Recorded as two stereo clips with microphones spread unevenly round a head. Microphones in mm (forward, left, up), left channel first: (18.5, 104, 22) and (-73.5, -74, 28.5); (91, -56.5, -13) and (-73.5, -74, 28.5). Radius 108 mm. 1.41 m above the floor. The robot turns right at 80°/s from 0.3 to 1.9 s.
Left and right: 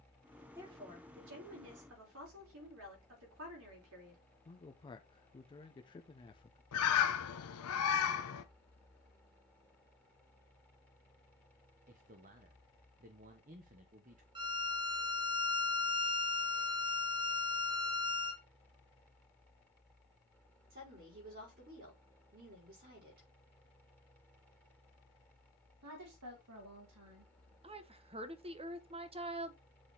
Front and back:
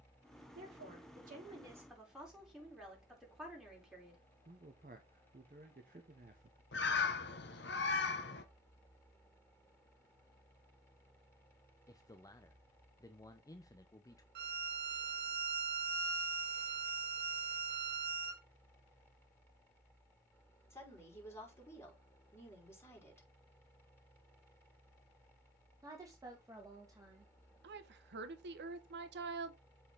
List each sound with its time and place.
0.6 s a woman speaking: 165° left, 4 m; by 4.2 s 90° right, 4 m
4.5 s a man speaking: 130° left, 0.7 m
6.7 s a bird: 45° left, 0.8 m
11.9 s a man speaking: 65° right, 0.8 m
14.3 s a violin: 175° left, 1.1 m
20.7 s a woman speaking: 70° right, 5.5 m
25.8 s a woman speaking: 105° right, 1.7 m
27.6 s a woman speaking: straight behind, 1.0 m